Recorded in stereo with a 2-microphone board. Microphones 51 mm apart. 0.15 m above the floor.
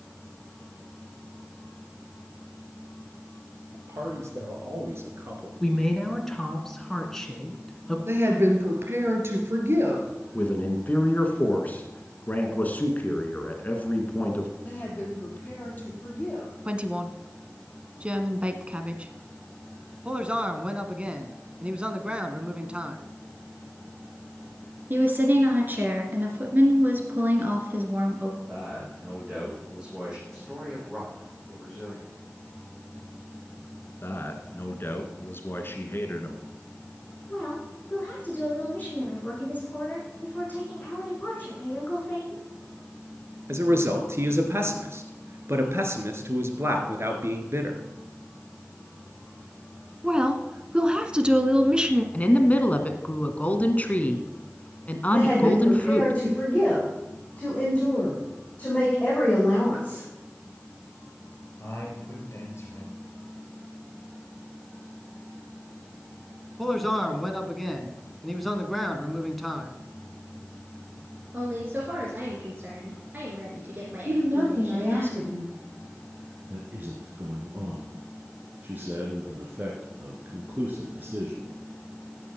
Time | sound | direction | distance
3.7 | a man speaking | 70° right (ahead or behind) | 4.5 m
5.6 | a woman speaking | 5° left (ahead or behind) | 2 m
8.1 | a woman speaking | 50° right (ahead or behind) | 3 m
10.3 | a man speaking | 30° left (ahead or behind) | 1.9 m
14.6 | a woman speaking | 30° left (ahead or behind) | 4.5 m
16.6 | a woman speaking | 25° right (ahead or behind) | 1.1 m
20.1 | a man speaking | 20° right (ahead or behind) | 1.1 m
24.9 | a woman speaking | 40° right (ahead or behind) | 2 m
28.5 | a man speaking | 15° right (ahead or behind) | 6 m
30.3 | a man speaking | 5° left (ahead or behind) | 8.5 m
34.0 | a man speaking | 45° left (ahead or behind) | 1.7 m
37.3 | a woman speaking | 30° left (ahead or behind) | 8 m
43.5 | a man speaking | 55° right (ahead or behind) | 2 m
50.0 | a woman speaking | 20° right (ahead or behind) | 1.2 m
52.1 | a woman speaking | 30° left (ahead or behind) | 1.2 m
55.1 | a woman speaking | 25° left (ahead or behind) | 8 m
61.6 | a man speaking | 45° left (ahead or behind) | 3 m
66.6 | a man speaking | centre (ahead or behind) | 1.4 m
71.3 | a woman speaking | 35° right (ahead or behind) | 2.5 m
74.0 | a woman speaking | 45° right (ahead or behind) | 5.5 m
76.5 | a man speaking | 35° right (ahead or behind) | 1.9 m